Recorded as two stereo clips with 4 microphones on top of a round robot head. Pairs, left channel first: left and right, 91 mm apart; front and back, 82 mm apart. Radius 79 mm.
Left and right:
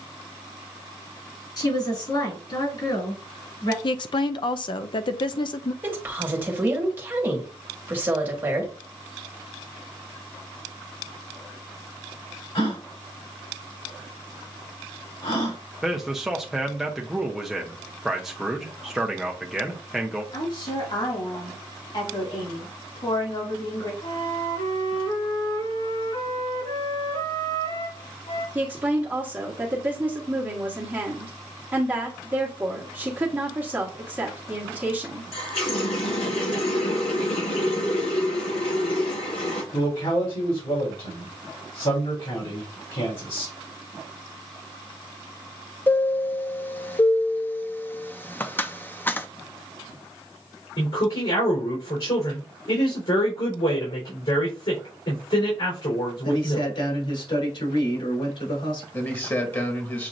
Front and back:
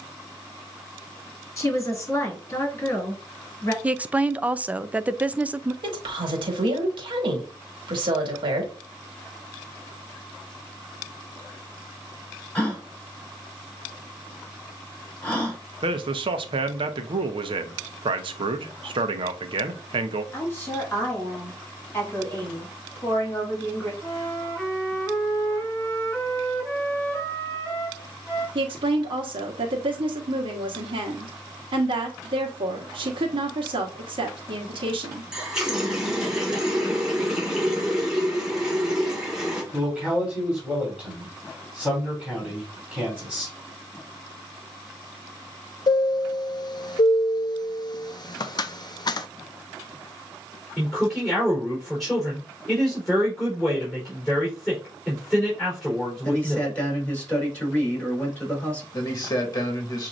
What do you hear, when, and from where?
1.6 s a woman speaking: 60° left, 2.5 m
3.8 s a woman speaking: 110° left, 0.5 m
5.8 s a woman speaking: 160° right, 1.6 m
12.6 s a gasp: 75° left, 3 m
15.8 s a man speaking: 175° right, 0.8 m
20.3 s a woman speaking: 65° left, 2.5 m
24.0 s a flute: 65° left, 4 m
28.6 s a woman speaking: 165° right, 1.3 m
35.3 s a running tap: 100° left, 1.4 m
39.7 s a man speaking: 95° left, 3.5 m
45.9 s a chime: 25° left, 0.6 m
50.8 s a man speaking: 85° left, 3.5 m
56.2 s a man speaking: 75° left, 4 m
58.9 s a man speaking: 40° left, 1.5 m